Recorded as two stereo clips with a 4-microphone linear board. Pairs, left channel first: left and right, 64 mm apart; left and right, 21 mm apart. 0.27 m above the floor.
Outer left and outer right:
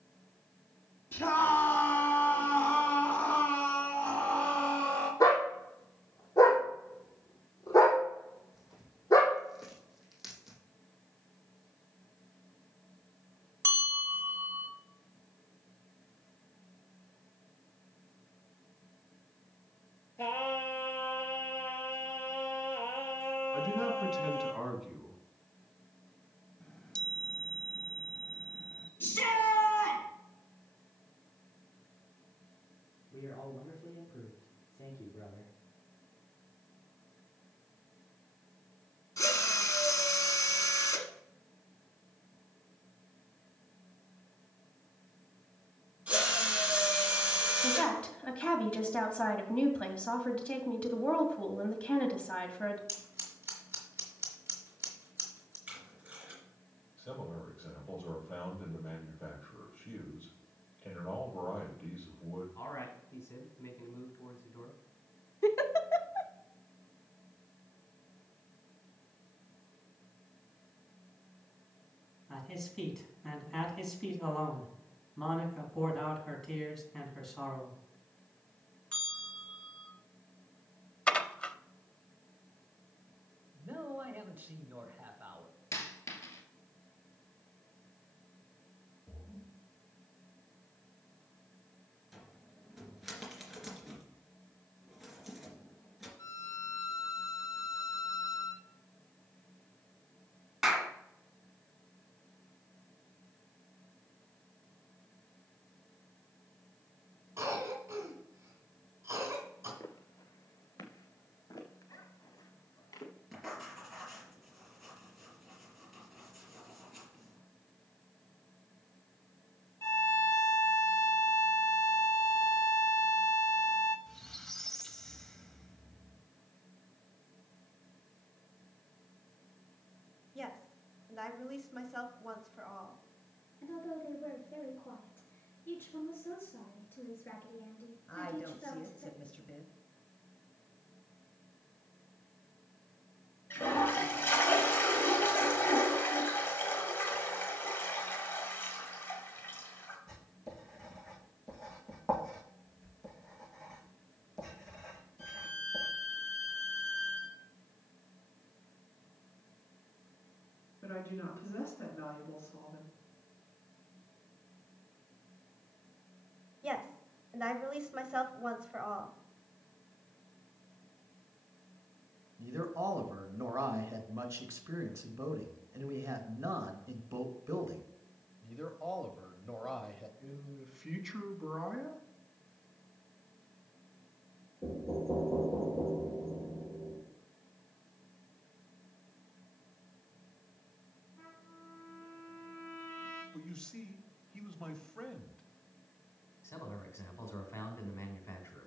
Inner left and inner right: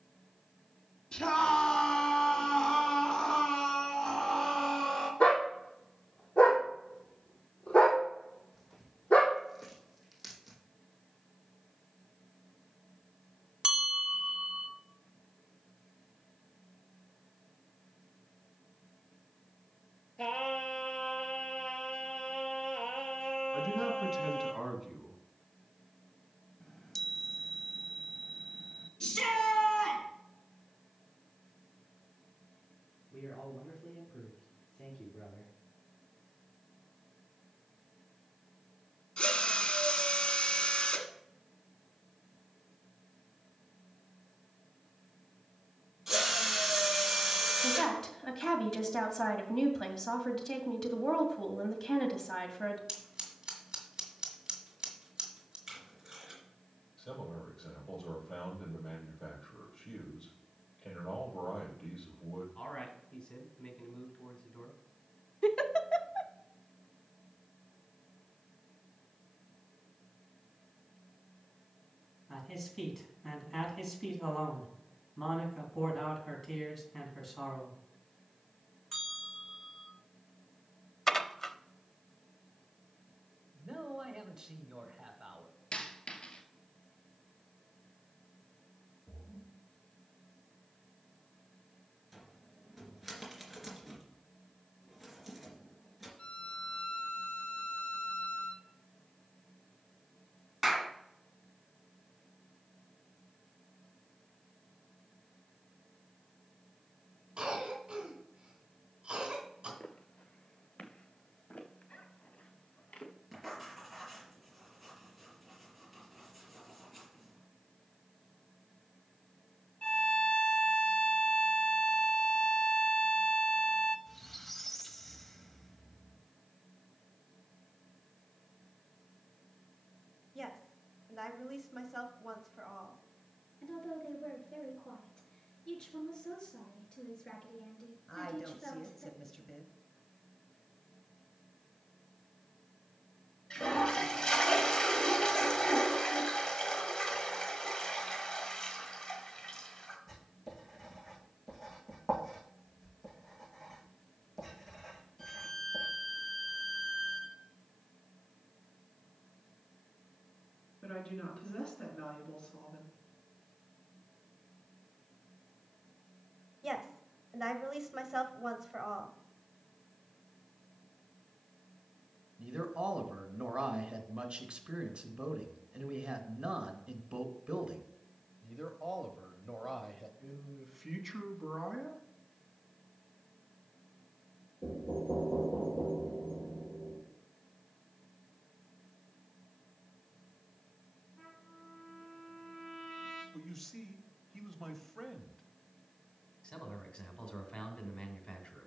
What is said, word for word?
I do not pretend to argue. We are all wonderfully improved. Thank you, brother. In fact, a cabbie just outside of New Place offered to take me to the whirlpool in the Canada side for a... Similar examples are found in the manufacture of shoes and in all varieties of wood. All right, he said, making a move towards the door. At his feet, and at his feet alone, Monica poured out her tears and her sorrow. No, I haven't seen your half hour. Yes, and I've released myself once for all. And although they were very quiet, each one was so sorry to lose Raggedy Andy. I don't see it, said Mister Bibb. But I do not possess that valuable solvent. Yes, and I've released myself once for all. Neither Oliver nor I had much experience in boating, and we had none in boat building. Neither Oliver nor I had... In the future, Brian? But you see, he was my friend. Similar examples are found in the manufacture of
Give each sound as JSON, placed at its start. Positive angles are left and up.
{"t": 1.1, "sound": "a scream", "side_deg": 40, "distance_m": 1.6}
{"t": 5.2, "sound": "a dog barking", "side_deg": 65, "distance_m": 3.0}
{"t": 8.5, "sound": "tearing paper", "side_deg": -5, "distance_m": 2.5}
{"t": 13.6, "sound": "a bell", "side_deg": -50, "distance_m": 1.6}
{"t": 20.2, "sound": "singing", "side_deg": 45, "distance_m": 1.4}
{"t": 23.5, "sound": "a man speaking", "side_deg": 0, "distance_m": 2.0}
{"t": 26.6, "sound": "a chime", "side_deg": 15, "distance_m": 0.7}
{"t": 29.0, "sound": "a shout", "side_deg": 35, "distance_m": 3.5}
{"t": 33.1, "sound": "a man speaking", "side_deg": 50, "distance_m": 2.5}
{"t": 39.2, "sound": "a drill", "side_deg": 65, "distance_m": 1.0}
{"t": 46.1, "sound": "a drill", "side_deg": -20, "distance_m": 5.0}
{"t": 47.6, "sound": "a woman speaking", "side_deg": 20, "distance_m": 2.0}
{"t": 52.9, "sound": "scissors", "side_deg": -40, "distance_m": 2.5}
{"t": 55.7, "sound": "tape being pulled", "side_deg": -20, "distance_m": 3.5}
{"t": 57.0, "sound": "a man speaking", "side_deg": 15, "distance_m": 5.5}
{"t": 62.5, "sound": "a man speaking", "side_deg": 50, "distance_m": 2.5}
{"t": 65.4, "sound": "a giggle", "side_deg": 50, "distance_m": 0.6}
{"t": 72.3, "sound": "a man speaking", "side_deg": 5, "distance_m": 3.0}
{"t": 78.9, "sound": "a bell", "side_deg": 20, "distance_m": 3.0}
{"t": 81.1, "sound": "dishes clattering", "side_deg": 20, "distance_m": 0.6}
{"t": 83.5, "sound": "a man speaking", "side_deg": -30, "distance_m": 1.5}
{"t": 85.7, "sound": "a dropped coin", "side_deg": 55, "distance_m": 1.6}
{"t": 89.1, "sound": "a splash", "side_deg": 15, "distance_m": 4.0}
{"t": 92.1, "sound": "a cupboard door", "side_deg": 0, "distance_m": 2.5}
{"t": 96.2, "sound": "a violin", "side_deg": 75, "distance_m": 0.6}
{"t": 100.6, "sound": "a clap", "side_deg": -5, "distance_m": 2.5}
{"t": 107.4, "sound": "a cough", "side_deg": -45, "distance_m": 2.5}
{"t": 109.8, "sound": "footsteps", "side_deg": 75, "distance_m": 1.0}
{"t": 113.3, "sound": "writing", "side_deg": 0, "distance_m": 5.0}
{"t": 119.8, "sound": "a violin", "side_deg": 60, "distance_m": 0.6}
{"t": 124.1, "sound": "a squeak", "side_deg": 10, "distance_m": 0.8}
{"t": 130.3, "sound": "a woman speaking", "side_deg": 5, "distance_m": 1.3}
{"t": 133.6, "sound": "a woman speaking", "side_deg": 35, "distance_m": 3.5}
{"t": 138.1, "sound": "a woman speaking", "side_deg": 20, "distance_m": 1.7}
{"t": 143.5, "sound": "a toilet flushing", "side_deg": 40, "distance_m": 1.7}
{"t": 150.1, "sound": "writing", "side_deg": 10, "distance_m": 5.0}
{"t": 155.2, "sound": "a violin", "side_deg": 30, "distance_m": 5.5}
{"t": 160.8, "sound": "a woman speaking", "side_deg": 45, "distance_m": 3.5}
{"t": 166.6, "sound": "a woman speaking", "side_deg": -15, "distance_m": 1.0}
{"t": 172.4, "sound": "a man speaking", "side_deg": -55, "distance_m": 1.6}
{"t": 178.4, "sound": "a man speaking", "side_deg": 10, "distance_m": 1.0}
{"t": 180.2, "sound": "a man speaking", "side_deg": -5, "distance_m": 1.7}
{"t": 184.6, "sound": "knocking", "side_deg": 10, "distance_m": 5.0}
{"t": 191.2, "sound": "a trumpet", "side_deg": 30, "distance_m": 5.0}
{"t": 193.3, "sound": "a man speaking", "side_deg": 15, "distance_m": 0.9}
{"t": 196.4, "sound": "a man speaking", "side_deg": 50, "distance_m": 2.0}